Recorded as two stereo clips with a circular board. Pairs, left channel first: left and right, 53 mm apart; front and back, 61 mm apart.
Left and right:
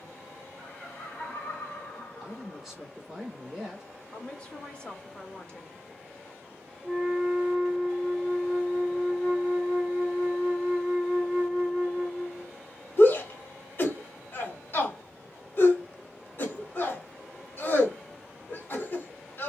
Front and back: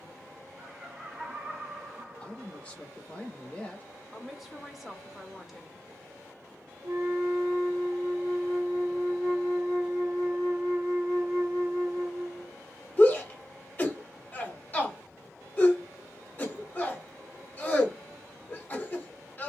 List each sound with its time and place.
0.6 s laughter: 110° left, 1.9 m
2.2 s a man speaking: 15° right, 1.5 m
4.1 s a woman speaking: 90° left, 0.8 m
6.8 s a flute: 165° left, 1.3 m
13.0 s a shout: 55° left, 1.4 m